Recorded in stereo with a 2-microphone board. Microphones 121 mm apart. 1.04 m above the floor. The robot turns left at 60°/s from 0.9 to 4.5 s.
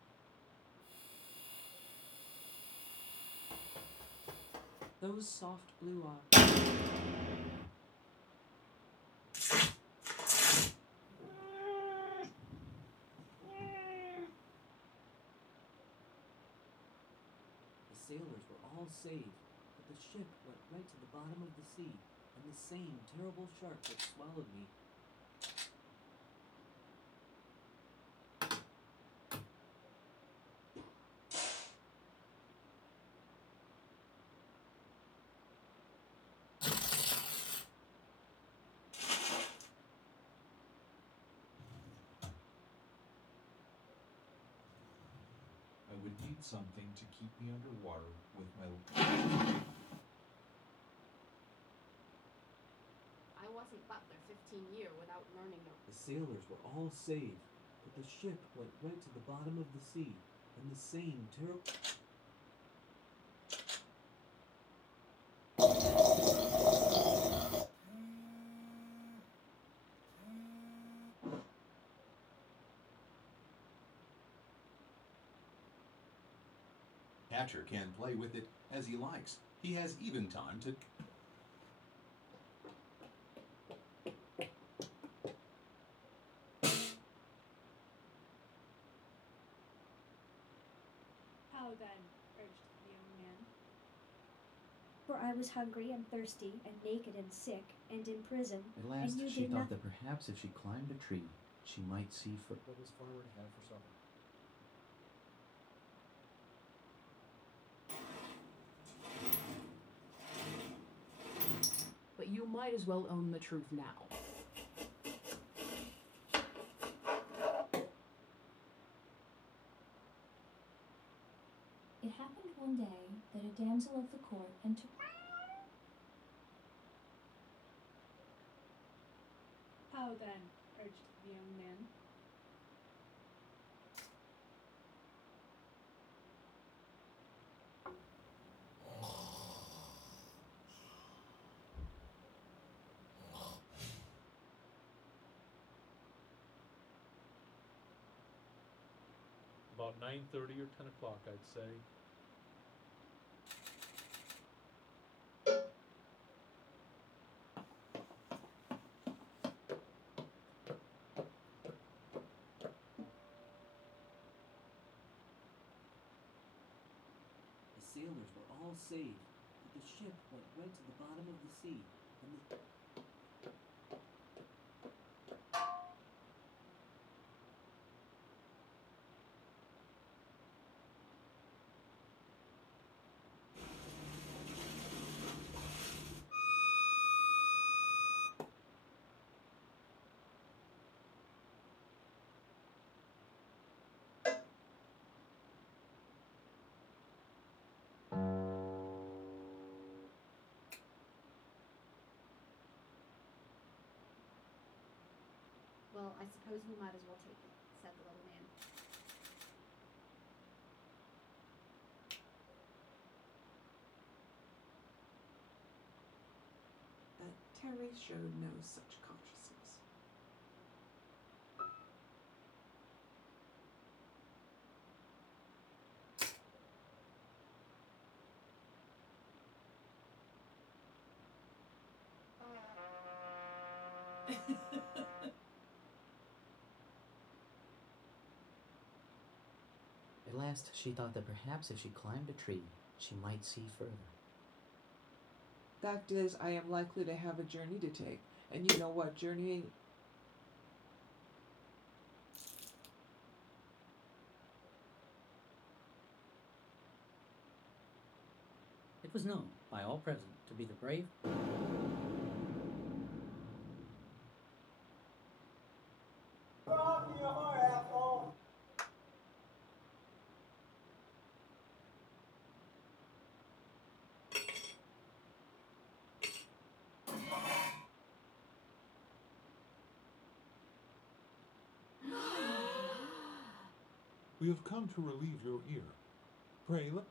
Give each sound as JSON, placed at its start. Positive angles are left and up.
{"t": 3.5, "sound": "running footsteps", "side_deg": -40, "distance_m": 1.7}
{"t": 5.0, "sound": "a woman speaking", "side_deg": 45, "distance_m": 0.8}
{"t": 6.3, "sound": "a door slam", "side_deg": -85, "distance_m": 0.5}
{"t": 9.3, "sound": "tearing paper", "side_deg": 20, "distance_m": 0.8}
{"t": 11.0, "sound": "a cat meowing", "side_deg": -70, "distance_m": 0.8}
{"t": 17.9, "sound": "a man speaking", "side_deg": 40, "distance_m": 0.8}
{"t": 23.8, "sound": "a camera shutter", "side_deg": -60, "distance_m": 1.2}
{"t": 28.4, "sound": "a cupboard door", "side_deg": -40, "distance_m": 0.5}
{"t": 30.8, "sound": "a crack", "side_deg": -65, "distance_m": 1.6}
{"t": 36.6, "sound": "tearing paper", "side_deg": 40, "distance_m": 0.5}
{"t": 38.9, "sound": "crumpling", "side_deg": 60, "distance_m": 0.8}
{"t": 41.6, "sound": "a drawer", "side_deg": -60, "distance_m": 1.8}
{"t": 45.9, "sound": "a man speaking", "side_deg": -55, "distance_m": 2.0}
{"t": 48.9, "sound": "a zipper", "side_deg": 50, "distance_m": 1.0}
{"t": 53.4, "sound": "a woman speaking", "side_deg": -15, "distance_m": 1.2}
{"t": 55.9, "sound": "a man speaking", "side_deg": -65, "distance_m": 1.1}
{"t": 61.6, "sound": "a camera shutter", "side_deg": -55, "distance_m": 1.8}
{"t": 65.6, "sound": "boiling", "side_deg": -10, "distance_m": 0.8}
{"t": 67.7, "sound": "a phone buzzing", "side_deg": -70, "distance_m": 1.7}
{"t": 71.2, "sound": "a thud", "side_deg": -45, "distance_m": 1.5}
{"t": 77.3, "sound": "a man speaking", "side_deg": 55, "distance_m": 1.0}
{"t": 80.8, "sound": "a splash", "side_deg": 55, "distance_m": 0.8}
{"t": 82.3, "sound": "running footsteps", "side_deg": -30, "distance_m": 1.7}
{"t": 86.6, "sound": "a snare drum", "side_deg": -60, "distance_m": 1.5}
{"t": 91.5, "sound": "a woman speaking", "side_deg": 70, "distance_m": 0.8}
{"t": 95.1, "sound": "a woman speaking", "side_deg": 55, "distance_m": 0.8}
{"t": 98.8, "sound": "a man speaking", "side_deg": -45, "distance_m": 0.6}
{"t": 102.7, "sound": "a man speaking", "side_deg": 35, "distance_m": 0.9}
{"t": 107.9, "sound": "a sliding door", "side_deg": -80, "distance_m": 0.8}
{"t": 112.2, "sound": "a woman speaking", "side_deg": 15, "distance_m": 0.6}
{"t": 114.1, "sound": "chopping", "side_deg": 15, "distance_m": 0.7}
{"t": 117.7, "sound": "a pop", "side_deg": 15, "distance_m": 1.3}
{"t": 122.0, "sound": "a woman speaking", "side_deg": -70, "distance_m": 1.8}
{"t": 125.0, "sound": "a cat meowing", "side_deg": -60, "distance_m": 1.6}
{"t": 129.9, "sound": "a woman speaking", "side_deg": 50, "distance_m": 0.9}
{"t": 133.9, "sound": "crushing", "side_deg": -60, "distance_m": 2.0}
{"t": 137.8, "sound": "snoring", "side_deg": 35, "distance_m": 1.4}
{"t": 143.7, "sound": "a whoosh", "side_deg": -55, "distance_m": 2.0}
{"t": 149.7, "sound": "a man speaking", "side_deg": -5, "distance_m": 0.7}
{"t": 153.5, "sound": "a camera shutter", "side_deg": 50, "distance_m": 1.0}
{"t": 155.5, "sound": "a cowbell", "side_deg": -85, "distance_m": 1.6}
{"t": 157.6, "sound": "running footsteps", "side_deg": -30, "distance_m": 1.2}
{"t": 159.7, "sound": "footsteps", "side_deg": 25, "distance_m": 1.1}
{"t": 163.0, "sound": "a guitar", "side_deg": -70, "distance_m": 1.4}
{"t": 167.8, "sound": "a man speaking", "side_deg": -60, "distance_m": 1.4}
{"t": 172.5, "sound": "footsteps", "side_deg": 25, "distance_m": 1.1}
{"t": 175.5, "sound": "dishes clattering", "side_deg": -30, "distance_m": 0.6}
{"t": 183.5, "sound": "breathing", "side_deg": -65, "distance_m": 1.4}
{"t": 186.3, "sound": "a violin", "side_deg": 75, "distance_m": 0.6}
{"t": 188.4, "sound": "a splash", "side_deg": 25, "distance_m": 0.7}
{"t": 194.2, "sound": "a cowbell", "side_deg": 10, "distance_m": 0.6}
{"t": 198.1, "sound": "a guitar", "side_deg": -25, "distance_m": 1.2}
{"t": 200.7, "sound": "a finger snap", "side_deg": -75, "distance_m": 1.3}
{"t": 205.9, "sound": "a woman speaking", "side_deg": -10, "distance_m": 1.1}
{"t": 208.6, "sound": "a camera shutter", "side_deg": -45, "distance_m": 1.7}
{"t": 212.1, "sound": "a finger snap", "side_deg": 40, "distance_m": 1.2}
{"t": 217.2, "sound": "a woman speaking", "side_deg": -50, "distance_m": 1.5}
{"t": 221.6, "sound": "a piano", "side_deg": 45, "distance_m": 0.6}
{"t": 226.2, "sound": "crushing", "side_deg": -45, "distance_m": 0.7}
{"t": 232.4, "sound": "a trumpet", "side_deg": -70, "distance_m": 1.7}
{"t": 234.3, "sound": "a giggle", "side_deg": -55, "distance_m": 1.8}
{"t": 240.3, "sound": "a man speaking", "side_deg": -40, "distance_m": 0.7}
{"t": 245.8, "sound": "a woman speaking", "side_deg": -45, "distance_m": 0.6}
{"t": 248.7, "sound": "breaking glass", "side_deg": -20, "distance_m": 0.7}
{"t": 252.3, "sound": "crumpling", "side_deg": -60, "distance_m": 0.6}
{"t": 259.0, "sound": "a man speaking", "side_deg": -20, "distance_m": 0.6}
{"t": 261.2, "sound": "an explosion", "side_deg": -50, "distance_m": 1.1}
{"t": 266.7, "sound": "a shout", "side_deg": -35, "distance_m": 0.5}
{"t": 268.8, "sound": "a clap", "side_deg": 25, "distance_m": 0.7}
{"t": 274.3, "sound": "cutlery clinking", "side_deg": 55, "distance_m": 1.1}
{"t": 277.1, "sound": "dishes clattering", "side_deg": -60, "distance_m": 1.2}
{"t": 282.0, "sound": "a gasp", "side_deg": 15, "distance_m": 0.6}
{"t": 284.4, "sound": "a man speaking", "side_deg": 55, "distance_m": 0.6}